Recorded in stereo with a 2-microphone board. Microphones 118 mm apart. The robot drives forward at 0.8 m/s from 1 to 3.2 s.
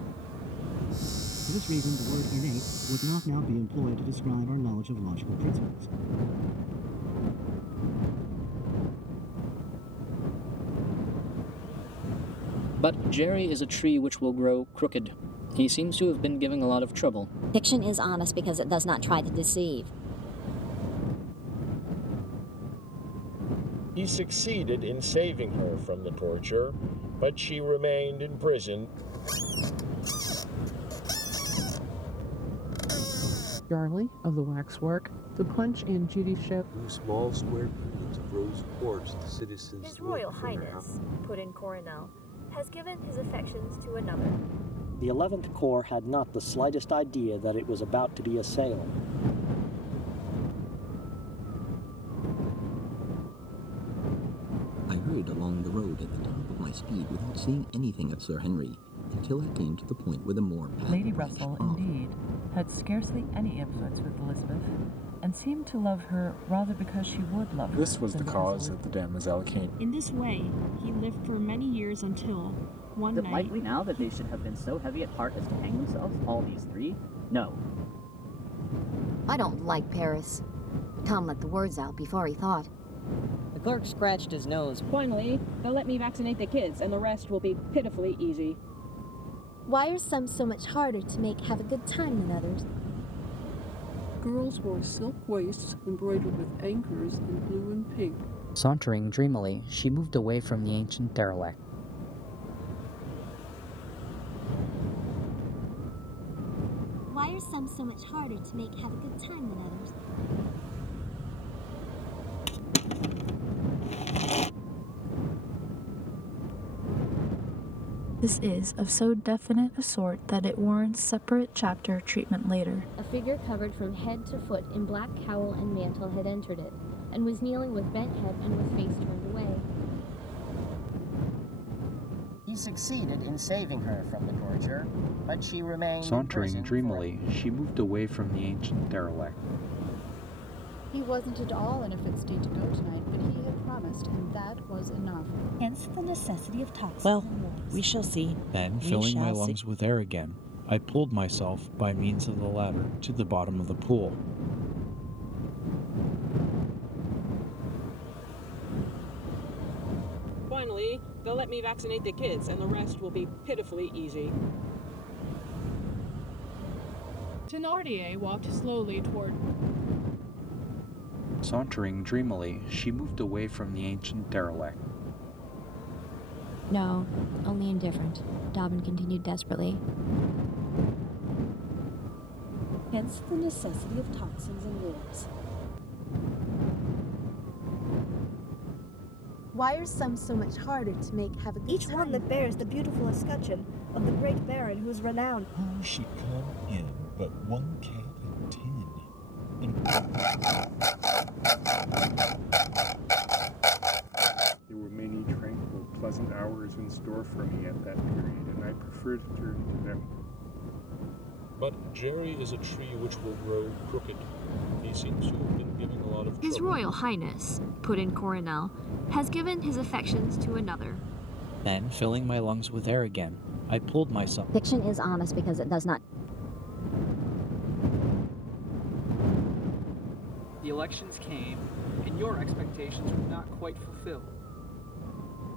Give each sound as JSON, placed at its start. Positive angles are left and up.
{"t": 1.5, "sound": "a man speaking", "side_deg": -80}
{"t": 12.8, "sound": "a man speaking", "side_deg": 75}
{"t": 17.5, "sound": "a woman speaking", "side_deg": -45}
{"t": 24.0, "sound": "a man speaking", "side_deg": -80}
{"t": 29.0, "sound": "a squeak", "side_deg": 35}
{"t": 33.7, "sound": "a woman speaking", "side_deg": -25}
{"t": 36.7, "sound": "a man speaking", "side_deg": -35}
{"t": 39.8, "sound": "a woman speaking", "side_deg": 20}
{"t": 45.0, "sound": "a man speaking", "side_deg": 75}
{"t": 54.9, "sound": "a man speaking", "side_deg": -45}
{"t": 60.9, "sound": "a woman speaking", "side_deg": -15}
{"t": 67.8, "sound": "a man speaking", "side_deg": -40}
{"t": 69.8, "sound": "a woman speaking", "side_deg": -85}
{"t": 73.2, "sound": "a man speaking", "side_deg": -25}
{"t": 79.3, "sound": "a woman speaking", "side_deg": -30}
{"t": 83.5, "sound": "a man speaking", "side_deg": 45}
{"t": 84.9, "sound": "a woman speaking", "side_deg": -85}
{"t": 89.7, "sound": "a woman speaking", "side_deg": 40}
{"t": 94.2, "sound": "a woman speaking", "side_deg": -15}
{"t": 98.6, "sound": "a man speaking", "side_deg": 35}
{"t": 107.1, "sound": "a woman speaking", "side_deg": -50}
{"t": 112.5, "sound": "crushing", "side_deg": 65}
{"t": 118.2, "sound": "a woman speaking", "side_deg": -15}
{"t": 123.0, "sound": "a woman speaking", "side_deg": 45}
{"t": 132.5, "sound": "a man speaking", "side_deg": -30}
{"t": 136.0, "sound": "a man speaking", "side_deg": 10}
{"t": 140.9, "sound": "a woman speaking", "side_deg": 45}
{"t": 145.6, "sound": "a woman speaking", "side_deg": -65}
{"t": 147.0, "sound": "a woman speaking", "side_deg": -55}
{"t": 148.5, "sound": "a man speaking", "side_deg": -60}
{"t": 160.5, "sound": "a woman speaking", "side_deg": -75}
{"t": 167.5, "sound": "a woman speaking", "side_deg": -80}
{"t": 171.4, "sound": "a man speaking", "side_deg": 5}
{"t": 176.7, "sound": "a woman speaking", "side_deg": 45}
{"t": 182.9, "sound": "a woman speaking", "side_deg": -50}
{"t": 189.5, "sound": "a woman speaking", "side_deg": 30}
{"t": 191.7, "sound": "a woman speaking", "side_deg": 80}
{"t": 195.6, "sound": "a man speaking", "side_deg": -80}
{"t": 199.8, "sound": "an alarm clock", "side_deg": 25}
{"t": 204.7, "sound": "a man speaking", "side_deg": 25}
{"t": 211.6, "sound": "a man speaking", "side_deg": -75}
{"t": 216.4, "sound": "a woman speaking", "side_deg": -5}
{"t": 221.7, "sound": "a man speaking", "side_deg": -60}
{"t": 224.5, "sound": "a woman speaking", "side_deg": 30}
{"t": 230.6, "sound": "a man speaking", "side_deg": -15}